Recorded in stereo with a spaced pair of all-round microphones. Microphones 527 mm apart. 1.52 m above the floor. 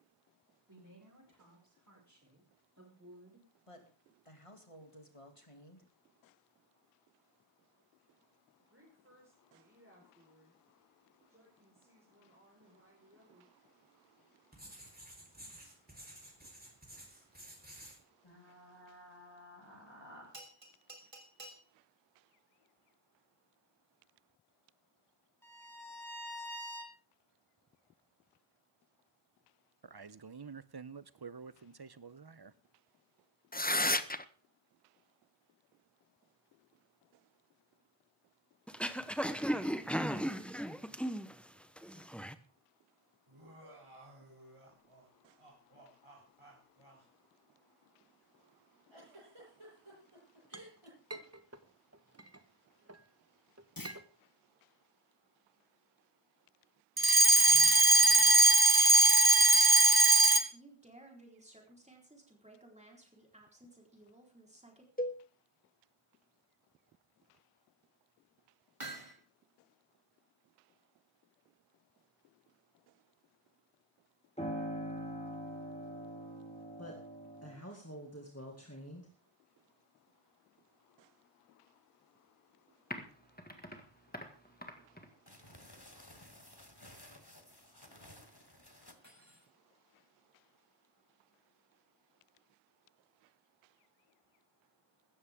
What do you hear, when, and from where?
0.7 s a woman speaking: 35° right (ahead or behind), 6.5 m; by 3.5 s 25° right (ahead or behind), 5.5 m
3.7 s a woman speaking: 80° left, 2.5 m
8.7 s a woman speaking: 25° right (ahead or behind), 5 m
14.5 s writing: 15° right (ahead or behind), 4 m
18.2 s frying: 55° left (ahead or behind), 6.5 m
20.3 s a bell: 80° right, 3.5 m
25.4 s a violin: 5° left (ahead or behind), 2.5 m
29.8 s a man speaking: 45° right (ahead or behind), 0.7 m
33.5 s tearing paper: 15° left (ahead or behind), 0.7 m
38.7 s throat clearing: centre (ahead or behind), 0.8 m
43.3 s laughter: 75° right (ahead or behind), 9 m
48.9 s a giggle: 60° right (ahead or behind), 9 m
50.5 s a clink: 30° right (ahead or behind), 1.0 m
53.8 s a clunk: 40° left (ahead or behind), 1.6 m
57.0 s a fire alarm: 45° right (ahead or behind), 1.3 m
60.5 s a woman speaking: 15° right (ahead or behind), 4 m
65.0 s a cowbell: 15° left (ahead or behind), 1.4 m
68.8 s hammering: 75° right (ahead or behind), 2.5 m
74.4 s a piano: 10° left (ahead or behind), 4 m
76.8 s a woman speaking: 25° left (ahead or behind), 2 m
82.9 s typing on a keyboard: 15° left (ahead or behind), 1.8 m
85.3 s crumpling: 45° left (ahead or behind), 1.8 m
89.0 s cutlery clinking: 35° left (ahead or behind), 6 m